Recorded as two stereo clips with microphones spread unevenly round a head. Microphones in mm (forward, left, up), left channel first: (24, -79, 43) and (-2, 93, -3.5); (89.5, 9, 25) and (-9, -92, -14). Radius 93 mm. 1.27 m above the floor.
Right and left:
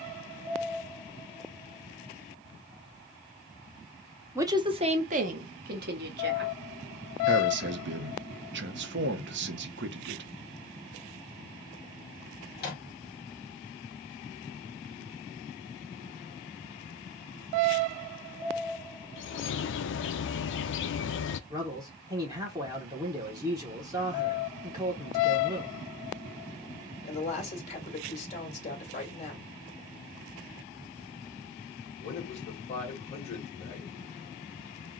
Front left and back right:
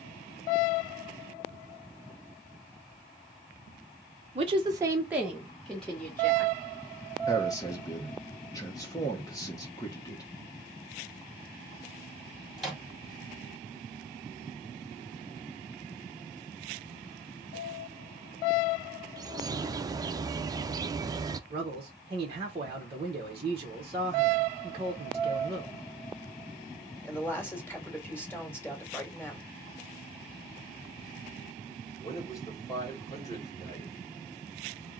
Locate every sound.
4.3 s a woman speaking: 170° left, 0.6 m; by 6.5 s 125° left, 1.5 m
7.3 s a man speaking: 120° left, 0.8 m
12.6 s a microwave: 45° right, 2 m
19.2 s a bird: 90° right, 0.5 m
21.5 s a man speaking: 165° left, 0.8 m
27.0 s a woman speaking: 30° right, 2.5 m
32.0 s a man speaking: 25° right, 2.5 m